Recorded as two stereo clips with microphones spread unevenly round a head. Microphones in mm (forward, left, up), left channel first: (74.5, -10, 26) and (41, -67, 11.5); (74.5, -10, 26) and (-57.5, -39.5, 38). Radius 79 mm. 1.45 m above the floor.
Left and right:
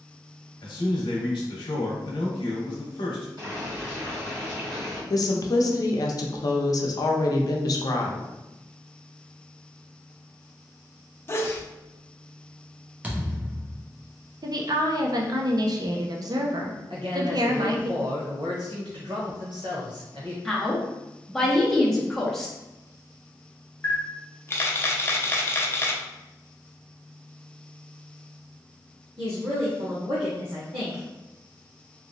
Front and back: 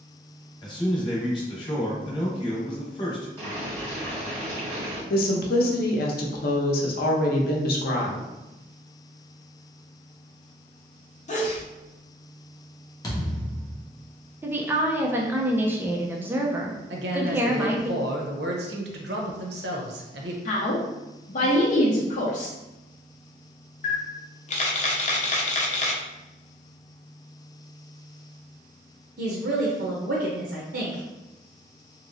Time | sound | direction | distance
0.6 | a man speaking | 75° left | 0.9 m
3.4 | boiling | 120° right | 1.8 m
5.1 | a woman speaking | 30° left | 0.7 m
11.3 | a sneeze | straight ahead | 0.7 m
13.0 | a thud | 45° right | 0.9 m
14.4 | a woman speaking | 95° right | 0.6 m
16.9 | a man speaking | 170° left | 0.6 m
20.4 | a woman speaking | 20° right | 0.7 m
23.8 | a camera shutter | straight ahead | 0.6 m
29.2 | a woman speaking | 170° right | 0.7 m